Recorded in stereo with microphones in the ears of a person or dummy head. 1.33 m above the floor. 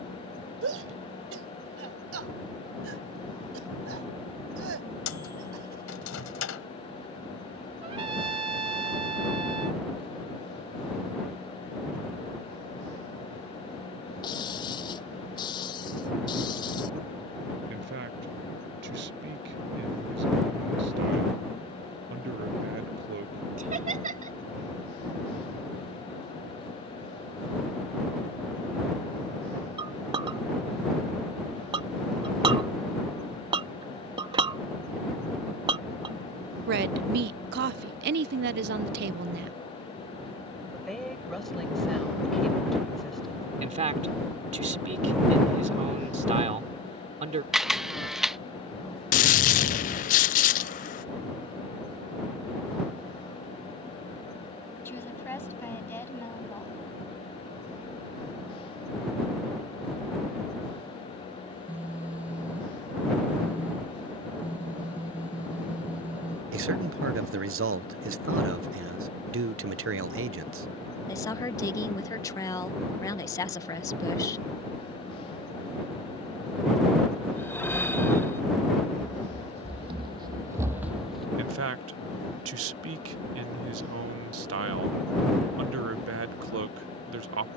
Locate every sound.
0.6 s a shout: 80° right; by 5.8 s 85° right
5.1 s a microwave: 90° left
7.8 s a trumpet: 35° right (ahead or behind)
14.2 s breaking glass: 20° left (ahead or behind)
17.7 s a man speaking: 55° right (ahead or behind)
23.6 s laughter: 40° right (ahead or behind)
29.8 s a clink: 25° right (ahead or behind)
36.7 s a woman speaking: 60° right (ahead or behind)
40.7 s a woman speaking: centre (ahead or behind)
43.6 s a man speaking: 35° right (ahead or behind)
47.5 s a camera shutter: centre (ahead or behind)
49.1 s a gunshot: 40° left (ahead or behind)
54.9 s a woman speaking: 10° left (ahead or behind)
61.5 s a phone buzzing: 10° right (ahead or behind)
66.5 s a man speaking: 65° right (ahead or behind)
71.1 s a woman speaking: 15° left (ahead or behind)
77.4 s a whoosh: 10° left (ahead or behind)
79.0 s running footsteps: 45° right (ahead or behind); by 81.3 s centre (ahead or behind)
81.4 s a man speaking: 70° right (ahead or behind)